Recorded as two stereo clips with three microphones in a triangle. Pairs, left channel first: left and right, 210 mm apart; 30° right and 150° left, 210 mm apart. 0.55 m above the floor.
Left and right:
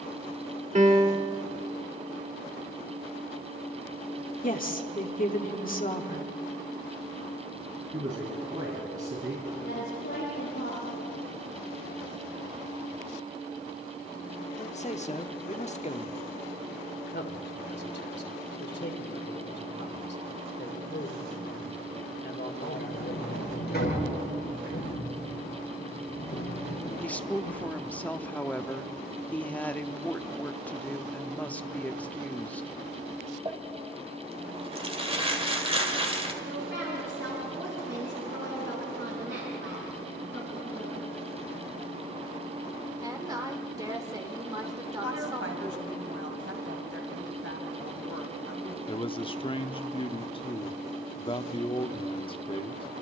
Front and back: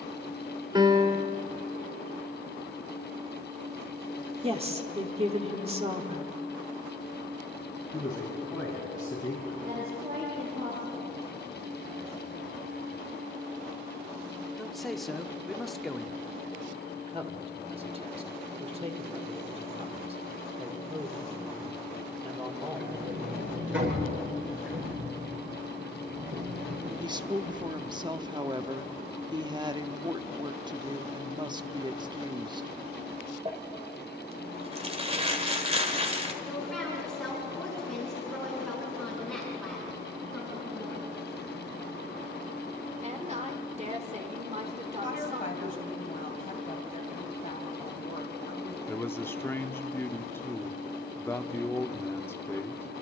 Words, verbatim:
Yes, they've given him some. He was able to play at the city. That's quite impossible. Don't say so. We must go in. Come, visitors. We've taken my daughter to Paris. They will hold her and are married. He spoke for himself, however. He had important work to do and must be excused. There was a strange beauty, too, about the old man's face.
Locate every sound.
0.8 s a piano: 140° right, 1.2 m
4.4 s a woman speaking: 105° left, 1.4 m
7.9 s a man speaking: 100° right, 5 m
9.6 s a woman speaking: 125° left, 9.5 m
14.6 s a man speaking: 60° left, 1.0 m
16.9 s a man speaking: 95° left, 2 m
22.8 s a sliding door: 130° left, 7 m
27.0 s a woman speaking: 155° left, 0.6 m
33.5 s crumpling: 150° right, 2 m
36.4 s a woman speaking: 120° right, 8 m
43.0 s a woman speaking: 160° right, 1.7 m
45.0 s a woman speaking: 80° right, 3.5 m
48.9 s a man speaking: 40° left, 0.9 m